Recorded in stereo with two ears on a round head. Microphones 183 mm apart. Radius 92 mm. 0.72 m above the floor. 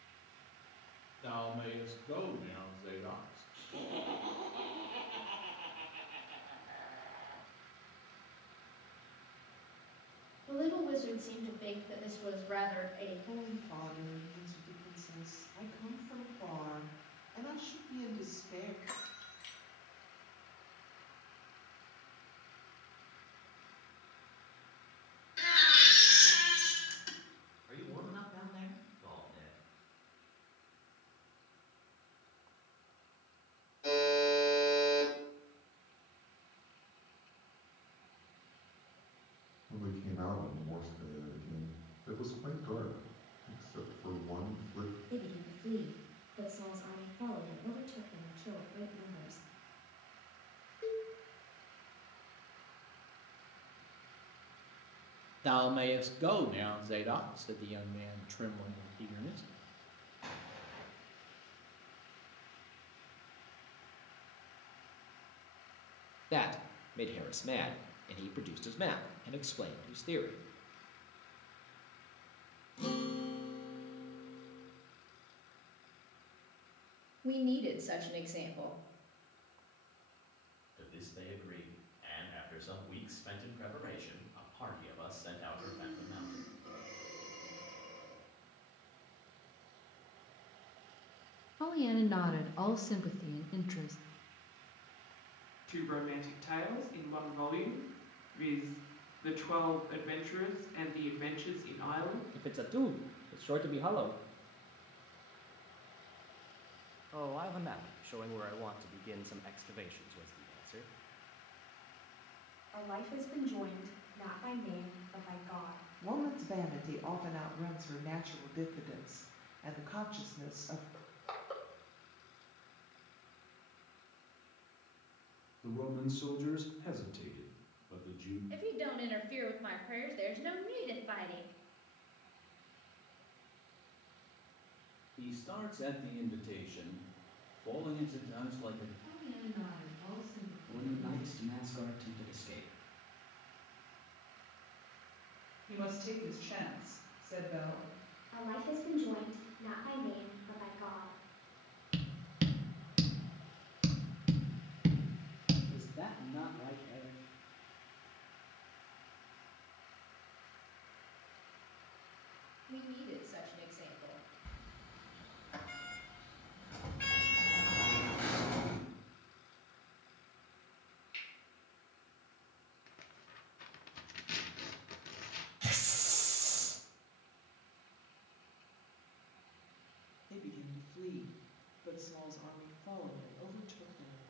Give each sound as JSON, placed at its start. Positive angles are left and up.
{"t": 1.2, "sound": "a man speaking", "side_deg": 40, "distance_m": 3.0}
{"t": 3.5, "sound": "laughter", "side_deg": -45, "distance_m": 2.5}
{"t": 10.5, "sound": "a woman speaking", "side_deg": 10, "distance_m": 4.0}
{"t": 13.3, "sound": "a woman speaking", "side_deg": 20, "distance_m": 3.0}
{"t": 18.8, "sound": "a bell", "side_deg": 60, "distance_m": 1.3}
{"t": 25.4, "sound": "a baby crying", "side_deg": 80, "distance_m": 1.9}
{"t": 27.7, "sound": "a man speaking", "side_deg": -5, "distance_m": 2.0}
{"t": 33.8, "sound": "a buzzer", "side_deg": 40, "distance_m": 4.0}
{"t": 39.7, "sound": "a man speaking", "side_deg": 25, "distance_m": 3.5}
{"t": 45.1, "sound": "a woman speaking", "side_deg": -30, "distance_m": 2.0}
{"t": 50.8, "sound": "a cowbell", "side_deg": 10, "distance_m": 1.6}
{"t": 55.4, "sound": "a man speaking", "side_deg": -30, "distance_m": 0.7}
{"t": 60.2, "sound": "an explosion", "side_deg": 0, "distance_m": 2.5}
{"t": 66.3, "sound": "a man speaking", "side_deg": 35, "distance_m": 0.7}
{"t": 72.8, "sound": "a guitar", "side_deg": 25, "distance_m": 0.8}
{"t": 77.2, "sound": "a woman speaking", "side_deg": -45, "distance_m": 1.3}
{"t": 80.8, "sound": "a man speaking", "side_deg": 15, "distance_m": 4.0}
{"t": 85.6, "sound": "breathing", "side_deg": -25, "distance_m": 3.0}
{"t": 91.6, "sound": "a woman speaking", "side_deg": 20, "distance_m": 0.6}
{"t": 95.7, "sound": "a woman speaking", "side_deg": 70, "distance_m": 2.0}
{"t": 102.3, "sound": "a man speaking", "side_deg": -25, "distance_m": 0.6}
{"t": 107.1, "sound": "a man speaking", "side_deg": -10, "distance_m": 0.5}
{"t": 112.7, "sound": "a woman speaking", "side_deg": 0, "distance_m": 4.5}
{"t": 116.0, "sound": "a woman speaking", "side_deg": -10, "distance_m": 0.9}
{"t": 120.9, "sound": "crushing", "side_deg": 5, "distance_m": 2.0}
{"t": 125.6, "sound": "a man speaking", "side_deg": 25, "distance_m": 1.8}
{"t": 128.5, "sound": "a woman speaking", "side_deg": -40, "distance_m": 1.5}
{"t": 135.2, "sound": "a man speaking", "side_deg": 25, "distance_m": 1.9}
{"t": 139.0, "sound": "a woman speaking", "side_deg": -35, "distance_m": 4.0}
{"t": 140.7, "sound": "a man speaking", "side_deg": -20, "distance_m": 1.0}
{"t": 145.7, "sound": "a woman speaking", "side_deg": -30, "distance_m": 3.0}
{"t": 148.3, "sound": "a woman speaking", "side_deg": 60, "distance_m": 2.5}
{"t": 151.9, "sound": "tapping", "side_deg": -35, "distance_m": 0.7}
{"t": 155.7, "sound": "a man speaking", "side_deg": 25, "distance_m": 1.0}
{"t": 162.7, "sound": "a woman speaking", "side_deg": -55, "distance_m": 2.0}
{"t": 164.4, "sound": "a sliding door", "side_deg": 10, "distance_m": 1.4}
{"t": 171.1, "sound": "cutlery clinking", "side_deg": 30, "distance_m": 4.0}
{"t": 172.9, "sound": "tearing paper", "side_deg": 45, "distance_m": 0.6}
{"t": 175.6, "sound": "a hiss", "side_deg": -30, "distance_m": 0.8}
{"t": 180.3, "sound": "a woman speaking", "side_deg": 50, "distance_m": 1.4}